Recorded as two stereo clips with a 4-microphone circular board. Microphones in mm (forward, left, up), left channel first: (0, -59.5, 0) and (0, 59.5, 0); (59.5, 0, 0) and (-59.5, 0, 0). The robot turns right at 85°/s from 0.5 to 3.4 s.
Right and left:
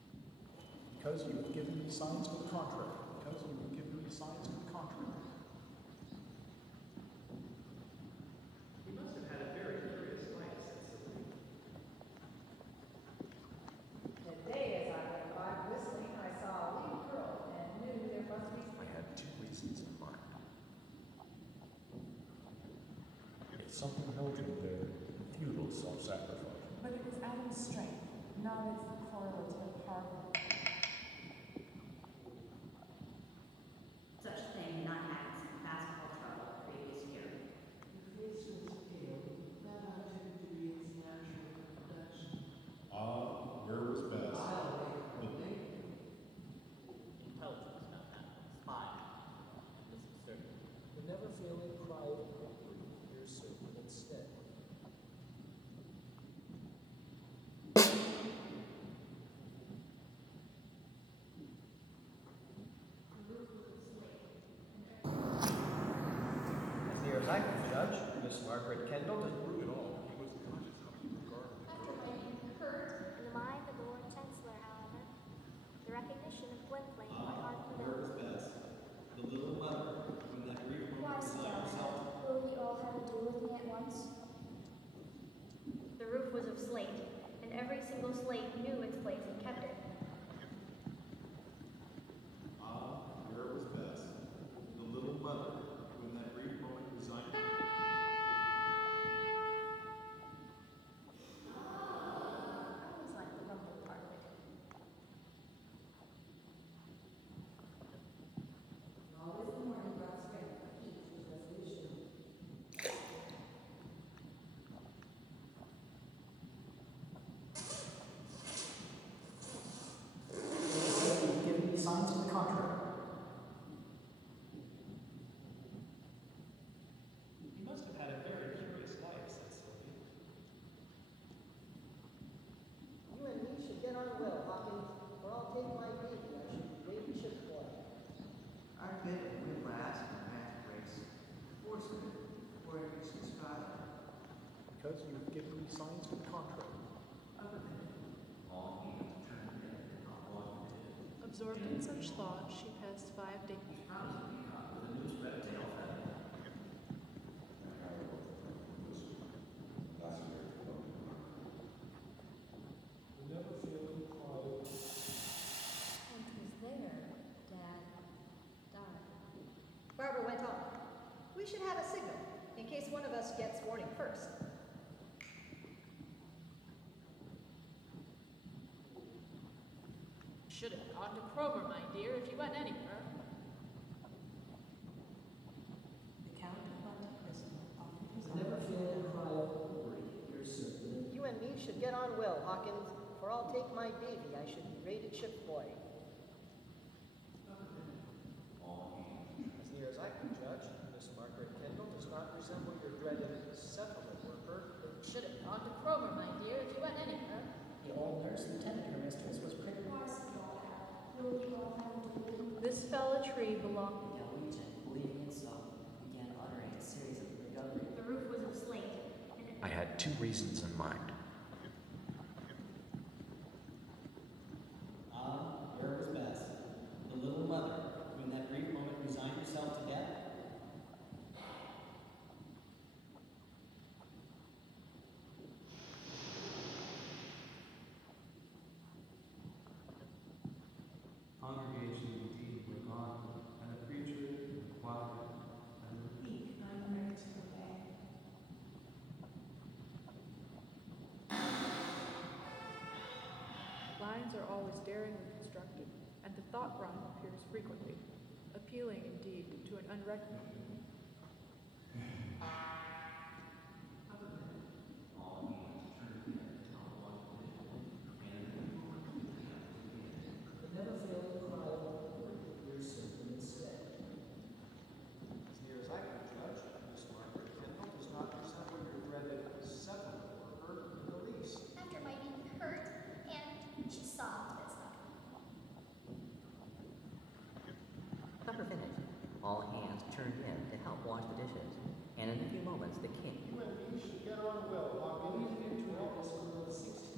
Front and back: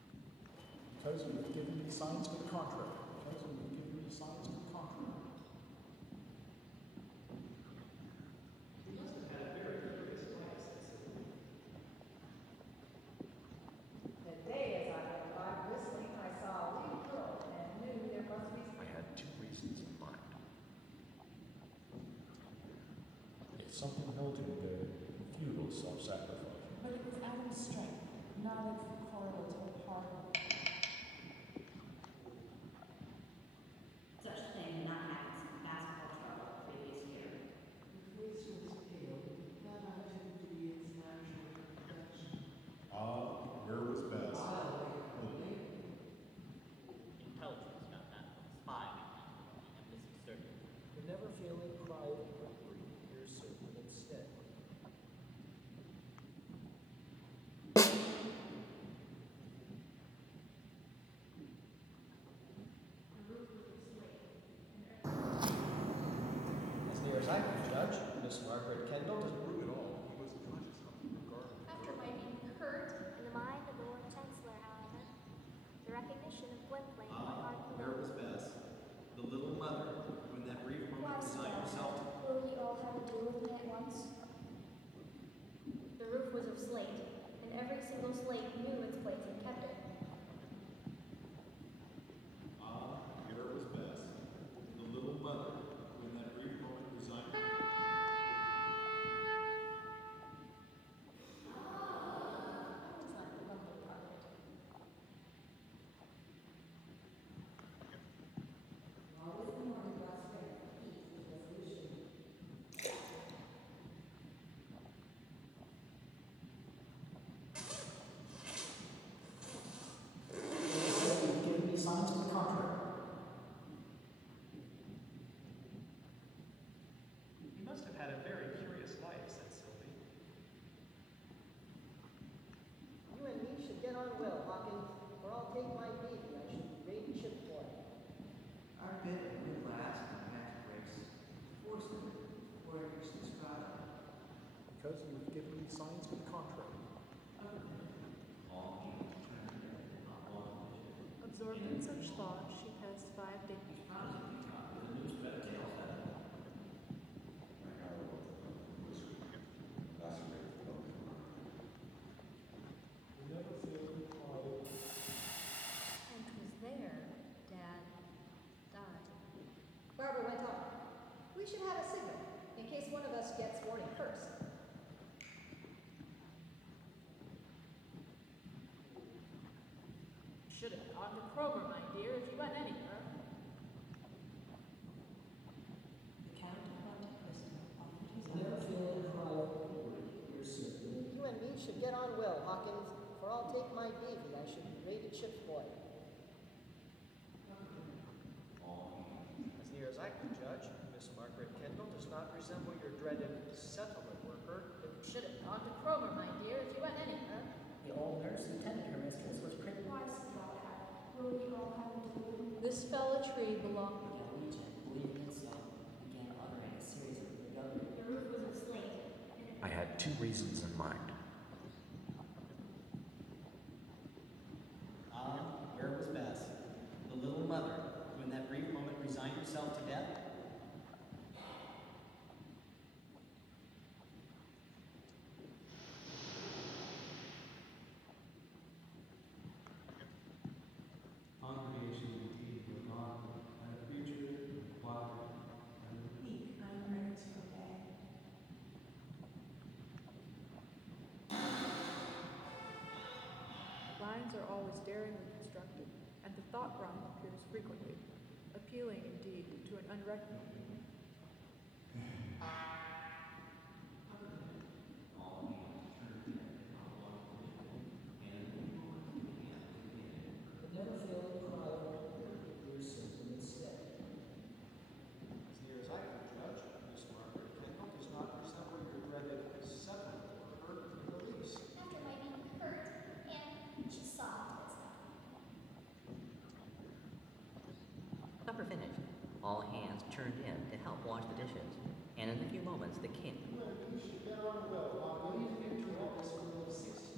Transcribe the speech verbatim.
Because you have given me signs to the contrary. Because you have given me signs to the contrary. He must have had a very curious life, said Sylvie. Today, as I went by whistling, I saw a little girl and knew there must be. I had two reasons in mind. It's something held in their futile self-sacrifice. But it was Adam's strength, not its correlate to the power. Such thing did not happen since basketball trouble the previous year. The face was pale. That attitude to be its natural perfection. Ah, where was Bess? Intelligence, not that. Spy. And this is certain. The never failing cry of breathe, here's certain instead. Thank you, Judge. Miss Margaret Kendall. Doesn't prove at all. He wasn't conscious how he regarded the After my being hurt. In the mind of the Lord Chancellor, however, the recognition of Gwynplaine by heart and where was Bess? The little mother, when that brief moment was silent. Will you all have a duel with me at once? The roof was of slate, and every single slate knew its place and kept it. Ah, here was Bess, the little mother, when that brief moment resigned. Get on well, Hawkins, or I'll take my baby. I should be great ship's boy. Our bit of mid last and half race. Force them before I reach the strata. Because you have given me signs to the contrary. All hands turned together, not one minute. Absorbed in such thought, she passed five days. He's promising me top with a new spread of tails out of it. Never feeling quiet. And was there, Dad died. Barbara went on. We should have a signal, in case one of us gets warning first. Should have gone to Cromer, my dear, if you went anywhere. The Count of Monte Cristo offered his never feeling quiet. You and me should get on well, Hawkins. For I'll take my baby, I should be rated ship's boy. As near as I can judge, Miss Margaret Kendall does not resemble your dreaded settlement worker. Should have gone to Cromer, my dear, if you went anywhere. The old nurse who tended her mistress was pretty wise to all that. Will we all have a duel? This fell a tree belonged to Legion, believing itself, began uttering a series of rebellion. The roof was of slate. I had two reasons in mind. Ah, where was Bess? The little mother, who in that brief moment resigned herself to death? Congregation received with God, and a preacher, and a choir, and a meek, unlearned to obey. Lines are always daringly constructed, and the thought rhyme appears frequently, appealing indeed to an unrecognized. The never failing cry of your simple instead. As near as I can judge, Miss Margaret Kendall does not resemble your dreaded settlement worker in the least. After my being hurt, she sobbed as well. Supper finished. All hands turned in to help wash the dishes, and in a few moments the king. Well, you should get on well, Hawkins, into all this little sixteen.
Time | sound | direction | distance
0.9 | a man speaking | 155° left | 1.9 m
3.1 | a man speaking | 20° right | 2 m
8.8 | a man speaking | 15° right | 4.5 m
14.2 | a woman speaking | 45° right | 1.9 m
18.8 | a man speaking | 65° right | 1.1 m
23.6 | a man speaking | 145° left | 1.6 m
26.8 | a woman speaking | 155° left | 1.9 m
30.3 | tapping | 20° right | 0.6 m
34.2 | a woman speaking | 30° right | 4.5 m
37.9 | a woman speaking | 110° left | 4 m
42.9 | a man speaking | 60° right | 2.5 m
44.3 | a woman speaking | 170° left | 4.5 m
47.2 | a man speaking | 80° left | 1.6 m
51.0 | a man speaking | 115° right | 1.2 m
57.8 | a snare drum | 45° right | 0.5 m
63.1 | a woman speaking | 65° left | 5.5 m
65.0 | footsteps | 120° left | 0.8 m
66.9 | a man speaking | 160° right | 1.8 m
69.4 | a man speaking | 35° right | 1.7 m
71.7 | a woman speaking | 95° right | 1.8 m
73.2 | a woman speaking | 130° right | 0.8 m
77.1 | a man speaking | 90° left | 3 m
81.0 | a woman speaking | 140° left | 1.9 m
86.0 | a woman speaking | 165° right | 1.7 m
92.6 | a man speaking | 35° right | 2.5 m
97.3 | a trumpet | 135° right | 0.9 m
101.1 | a gasp | 75° left | 3 m
102.8 | a woman speaking | 25° right | 2 m
109.1 | a woman speaking | 165° right | 4.5 m
112.7 | a splash | 10° left | 1.2 m
117.5 | a zipper | 105° left | 1.4 m
120.9 | a man speaking | 20° left | 3.5 m
127.5 | a man speaking | 95° left | 2 m
133.1 | a man speaking | 105° right | 1.2 m
138.8 | a man speaking | 150° right | 3.5 m
144.7 | a man speaking | 150° left | 1.0 m
147.4 | a man speaking | 150° right | 4 m
151.2 | a woman speaking | 5° right | 0.9 m
153.7 | a man speaking | 145° right | 3.5 m
157.6 | a man speaking | 95° left | 6 m
163.2 | a man speaking | 45° left | 1.7 m
164.6 | a hiss | 75° left | 0.9 m
166.1 | a woman speaking | 80° right | 1.4 m
170.0 | a woman speaking | 175° right | 1.0 m
175.2 | a finger snap | 165° right | 2.5 m
180.5 | a woman speaking | 5° left | 1.1 m
186.2 | a woman speaking | 25° left | 2.5 m
188.2 | a man speaking | 165° right | 4 m
191.1 | a man speaking | 15° right | 1.1 m
197.5 | a man speaking | 175° right | 5 m
199.6 | a man speaking | 85° left | 1.4 m
205.0 | a woman speaking | 130° left | 1.3 m
207.8 | a man speaking | 70° left | 2 m
209.9 | a woman speaking | 75° left | 3 m
212.6 | a woman speaking | 160° left | 1.1 m
214.0 | a man speaking | 150° right | 2.5 m
217.9 | a woman speaking | 5° left | 3 m
219.6 | a man speaking | 160° left | 0.8 m
225.1 | a man speaking | 85° left | 2.5 m
231.3 | whispering | 145° left | 5.5 m
235.6 | an explosion | 45° left | 4.5 m
241.4 | a man speaking | 20° left | 3 m
246.2 | a woman speaking | 115° right | 2 m
251.3 | a cupboard door | 15° right | 3 m
254.0 | a woman speaking | 140° left | 0.8 m
260.3 | laughter | 140° left | 6 m
262.4 | a buzzer | 50° right | 2.5 m
264.1 | a man speaking | 150° left | 3.5 m
270.6 | a man speaking | 30° left | 4.5 m
275.5 | a man speaking | 40° right | 2 m
281.8 | a woman speaking | 175° left | 2.5 m
288.5 | a man speaking | 95° right | 1.0 m
293.4 | a man speaking | 170° left | 2 m
295.1 | a woman speaking | 80° left | 4 m